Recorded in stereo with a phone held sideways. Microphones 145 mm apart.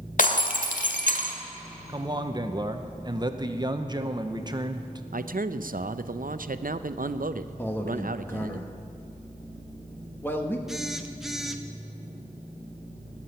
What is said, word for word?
Come along, Danglars, and let the young gentleman return to... I turned and saw that the launch had now been unloaded, Follow run out again. While we...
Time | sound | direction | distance
0.2 | breaking glass | 65° left (ahead or behind) | 1.4 m
1.9 | a man speaking | 30° right (ahead or behind) | 0.8 m
5.1 | a man speaking | 75° right (ahead or behind) | 0.5 m
7.6 | a man speaking | 15° left (ahead or behind) | 1.5 m
10.7 | a phone buzzing | 5° right (ahead or behind) | 0.8 m